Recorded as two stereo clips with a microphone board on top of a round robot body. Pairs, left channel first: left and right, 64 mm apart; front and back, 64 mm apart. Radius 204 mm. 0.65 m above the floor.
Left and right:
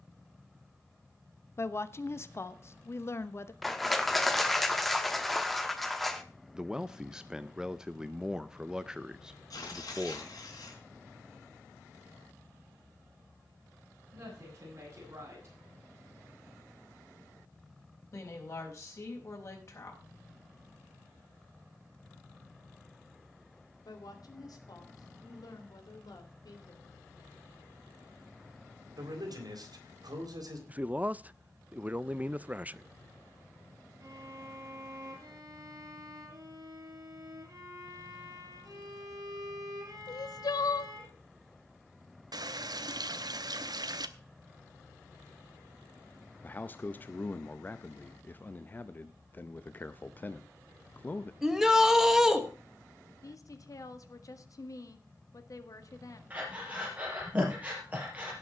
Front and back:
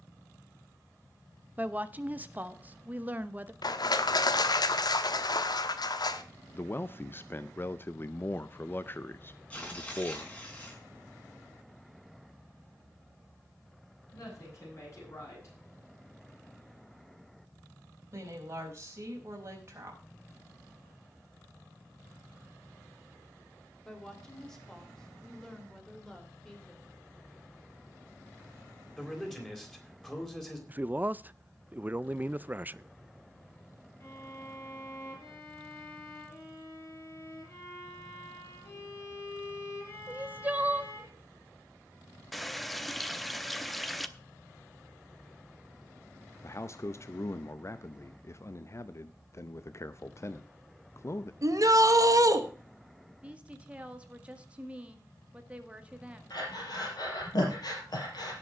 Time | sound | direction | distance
1.6 | a woman speaking | 120° left | 1.3 m
3.6 | crushing | straight ahead | 1.0 m
6.5 | a man speaking | 20° right | 0.8 m
9.5 | tearing paper | 70° left | 3.5 m
14.1 | a woman speaking | 50° right | 10 m
18.1 | a woman speaking | 130° left | 4.5 m
23.9 | a woman speaking | 80° left | 3 m
29.0 | a man speaking | 85° right | 3.5 m
30.7 | a man speaking | 140° right | 0.7 m
34.0 | a violin | 55° right | 5 m
40.1 | crying | 110° left | 0.5 m
42.3 | a running tap | 90° right | 0.7 m
46.4 | a man speaking | 35° left | 0.8 m
51.4 | a shout | 175° right | 2.0 m
53.2 | a woman speaking | 110° left | 2 m
56.3 | breathing | 20° right | 3.5 m